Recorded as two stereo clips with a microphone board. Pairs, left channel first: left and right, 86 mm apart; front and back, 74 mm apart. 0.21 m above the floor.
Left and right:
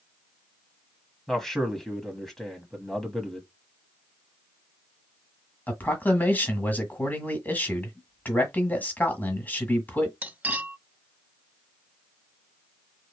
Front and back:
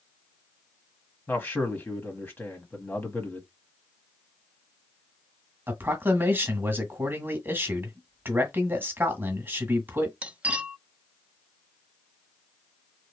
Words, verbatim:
Now surely he would understand, but not a bit of it. A proclamation was accordingly issued, directing that Scotland should be put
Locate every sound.
1.3 s a man speaking: 10° left, 1.2 m
5.7 s a man speaking: 145° left, 1.6 m
10.2 s cutlery clinking: 135° right, 0.6 m